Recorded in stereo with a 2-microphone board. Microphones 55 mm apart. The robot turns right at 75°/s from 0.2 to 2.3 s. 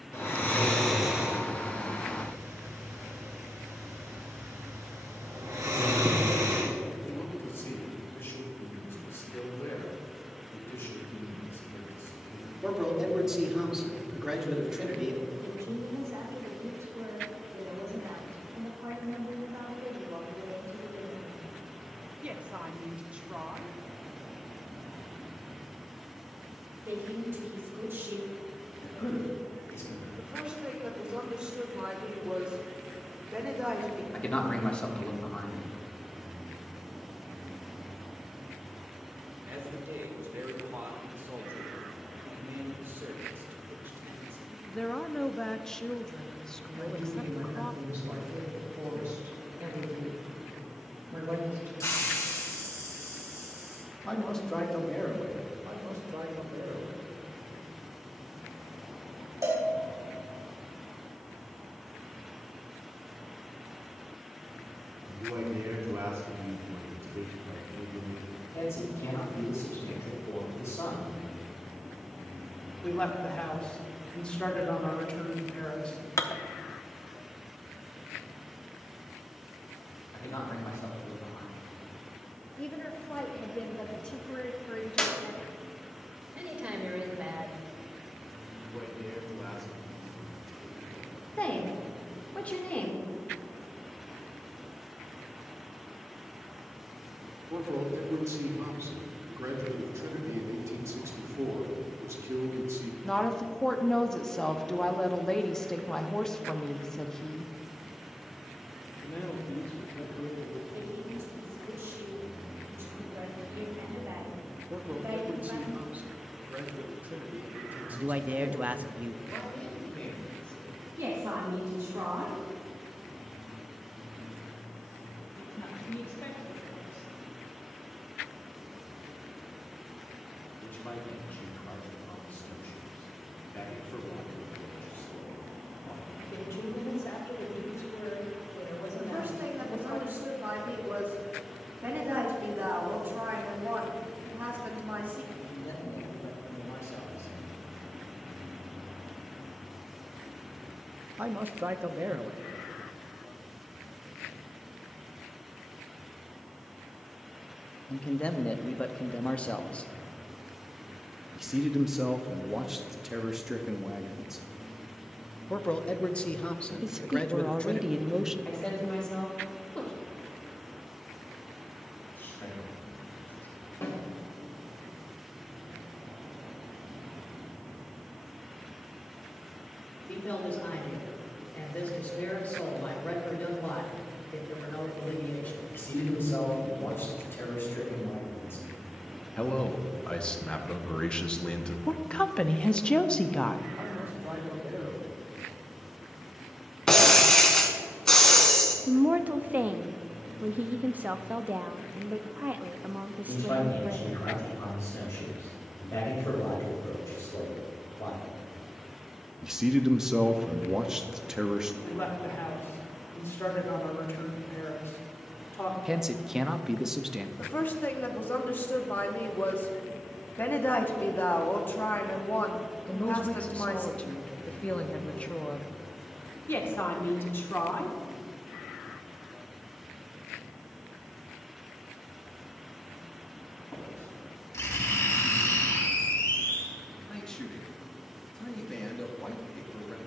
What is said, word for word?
Sono molto sì, il visual means it's still there. The visual means that it's visible. Corporal Edward C. Thompson, a graduate of Trinity. fifteen minutes after the verdicts were, you know, was announced, and the choir member in the balcony walked away into the living room. Yes, I used try. Failing to his good shape. The first thing that was understood, Marty, was Benedict. I could not bring myself to look behind me. As the day was very hot and sultry, he commanded the servants to fix tents. There are no bad children in the school except the Crawfords. Like the forest, everything. My life is too. I must drive the mare away. I must drive the mare away. Do I dare to ask you for an invitation by any Betsy cannot be the substantial form of the sun. We left the house and started on our return to Paris. I could not bring myself to look behind. Even her flight had been but a temporary purge of headache. Anytime you're in bed. Do I dare to ask you? Say, what's your name? Corporal Edward C. Thompson, graduate of Trinity in eighteen sixty-four, was killed at sea. Not if the court knows itself do I let a lady stake my horse for me, said he. The man refused to cut her over. Failing to his good shape, the screwdriver in and the bag. Corporal Edward C. Thompson, graduate of Trinity in eighteen sixty-four. Do I dare to ask you? Yes, I mean to try. It's not to be expected, of course. Which might make you carving on the snowshoes, begging for water before you sleep. Fifteen minutes after the deeds were, there was the first thing that was understood by me was, Benedict be thou, while trying and one who has been to my secret. Nothing but myself. I must drive the mare away. In condemning it, we but condemn ourselves. He seated himself and watched the terror-stricken wagons. Corporal Edward C. Thompson, his feet were already in motion. I said to myself, look. He felt as I did, and this despaired soul might wreck her young life if there were no alleviation. He seated himself and watched the terror-stricken wagons. Hello, I snapped ungraciously into... What company has Josie got? I must drive the mare away. Immortal fame, when he himself fell down and lay quietly among his slain brethren. She crouched upon the snowshoes, begging for blood to approach slowly, quietly. He seated himself and watched the terrorist. We left the house and started on our return to Paris. Talk. Hence, it cannot be the substantial. The first thing that was understood by me was, Benedict be thou, O trine and one. In those weeks of solitude, the feeling had matured. Yes, I mean to try. Night shooting. Tiny band of white paper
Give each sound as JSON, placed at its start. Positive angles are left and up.
{"t": 0.1, "sound": "snoring", "side_deg": 55, "distance_m": 2.5}
{"t": 7.1, "sound": "a man speaking", "side_deg": 50, "distance_m": 2.5}
{"t": 12.6, "sound": "a man speaking", "side_deg": -10, "distance_m": 2.0}
{"t": 15.3, "sound": "a woman speaking", "side_deg": -65, "distance_m": 3.0}
{"t": 22.2, "sound": "a woman speaking", "side_deg": -25, "distance_m": 1.1}
{"t": 26.9, "sound": "a woman speaking", "side_deg": -45, "distance_m": 3.0}
{"t": 28.8, "sound": "a man speaking", "side_deg": 60, "distance_m": 1.9}
{"t": 30.2, "sound": "a woman speaking", "side_deg": -20, "distance_m": 2.0}
{"t": 34.1, "sound": "a man speaking", "side_deg": 20, "distance_m": 1.6}
{"t": 39.5, "sound": "a man speaking", "side_deg": -45, "distance_m": 1.9}
{"t": 44.7, "sound": "a woman speaking", "side_deg": 10, "distance_m": 0.5}
{"t": 46.7, "sound": "a woman speaking", "side_deg": -55, "distance_m": 1.6}
{"t": 51.8, "sound": "a hiss", "side_deg": 80, "distance_m": 3.0}
{"t": 54.0, "sound": "a man speaking", "side_deg": 10, "distance_m": 1.5}
{"t": 55.6, "sound": "a man speaking", "side_deg": -75, "distance_m": 3.0}
{"t": 59.4, "sound": "a cowbell", "side_deg": -80, "distance_m": 3.0}
{"t": 65.1, "sound": "a man speaking", "side_deg": -55, "distance_m": 1.4}
{"t": 68.5, "sound": "a man speaking", "side_deg": 75, "distance_m": 4.0}
{"t": 72.8, "sound": "a man speaking", "side_deg": 20, "distance_m": 1.8}
{"t": 76.2, "sound": "dishes clattering", "side_deg": 65, "distance_m": 0.8}
{"t": 80.1, "sound": "a man speaking", "side_deg": 80, "distance_m": 3.5}
{"t": 82.6, "sound": "a woman speaking", "side_deg": 20, "distance_m": 0.7}
{"t": 85.0, "sound": "a clap", "side_deg": 15, "distance_m": 1.4}
{"t": 86.3, "sound": "a woman speaking", "side_deg": -25, "distance_m": 2.0}
{"t": 88.5, "sound": "a man speaking", "side_deg": 0, "distance_m": 2.0}
{"t": 91.4, "sound": "a woman speaking", "side_deg": 30, "distance_m": 1.8}
{"t": 97.5, "sound": "a man speaking", "side_deg": -65, "distance_m": 2.0}
{"t": 103.0, "sound": "a woman speaking", "side_deg": 10, "distance_m": 0.7}
{"t": 109.0, "sound": "a man speaking", "side_deg": 35, "distance_m": 0.9}
{"t": 110.7, "sound": "a woman speaking", "side_deg": -55, "distance_m": 3.5}
{"t": 114.7, "sound": "a man speaking", "side_deg": -30, "distance_m": 0.9}
{"t": 117.9, "sound": "a man speaking", "side_deg": -30, "distance_m": 0.5}
{"t": 119.3, "sound": "a man speaking", "side_deg": 20, "distance_m": 4.0}
{"t": 121.0, "sound": "a woman speaking", "side_deg": -60, "distance_m": 1.9}
{"t": 125.4, "sound": "a woman speaking", "side_deg": 50, "distance_m": 1.5}
{"t": 130.6, "sound": "a man speaking", "side_deg": 35, "distance_m": 1.3}
{"t": 136.2, "sound": "a woman speaking", "side_deg": 70, "distance_m": 2.5}
{"t": 139.0, "sound": "a woman speaking", "side_deg": -40, "distance_m": 2.0}
{"t": 145.3, "sound": "a man speaking", "side_deg": 70, "distance_m": 2.5}
{"t": 151.2, "sound": "a man speaking", "side_deg": -35, "distance_m": 0.6}
{"t": 157.9, "sound": "a man speaking", "side_deg": 25, "distance_m": 0.6}
{"t": 161.3, "sound": "a man speaking", "side_deg": -5, "distance_m": 0.6}
{"t": 165.5, "sound": "a man speaking", "side_deg": 20, "distance_m": 0.5}
{"t": 166.8, "sound": "a woman speaking", "side_deg": -10, "distance_m": 0.6}
{"t": 168.4, "sound": "a woman speaking", "side_deg": 25, "distance_m": 2.0}
{"t": 172.1, "sound": "a man speaking", "side_deg": 45, "distance_m": 3.0}
{"t": 173.8, "sound": "a snare drum", "side_deg": 50, "distance_m": 3.5}
{"t": 180.1, "sound": "a man speaking", "side_deg": 30, "distance_m": 3.0}
{"t": 185.7, "sound": "a man speaking", "side_deg": 45, "distance_m": 3.5}
{"t": 189.4, "sound": "a man speaking", "side_deg": 20, "distance_m": 0.8}
{"t": 191.9, "sound": "a woman speaking", "side_deg": 20, "distance_m": 0.5}
{"t": 193.8, "sound": "a man speaking", "side_deg": -45, "distance_m": 3.0}
{"t": 196.9, "sound": "breaking glass", "side_deg": 10, "distance_m": 1.7}
{"t": 198.9, "sound": "a woman speaking", "side_deg": -30, "distance_m": 0.5}
{"t": 203.3, "sound": "a man speaking", "side_deg": 55, "distance_m": 4.0}
{"t": 209.4, "sound": "a man speaking", "side_deg": -10, "distance_m": 0.5}
{"t": 211.8, "sound": "a man speaking", "side_deg": 50, "distance_m": 1.9}
{"t": 215.8, "sound": "a man speaking", "side_deg": -10, "distance_m": 0.5}
{"t": 217.4, "sound": "a woman speaking", "side_deg": 40, "distance_m": 1.1}
{"t": 222.9, "sound": "a woman speaking", "side_deg": 25, "distance_m": 0.8}
{"t": 226.5, "sound": "a woman speaking", "side_deg": 45, "distance_m": 1.4}
{"t": 232.3, "sound": "writing", "side_deg": 65, "distance_m": 3.5}
{"t": 237.0, "sound": "a man speaking", "side_deg": 10, "distance_m": 1.4}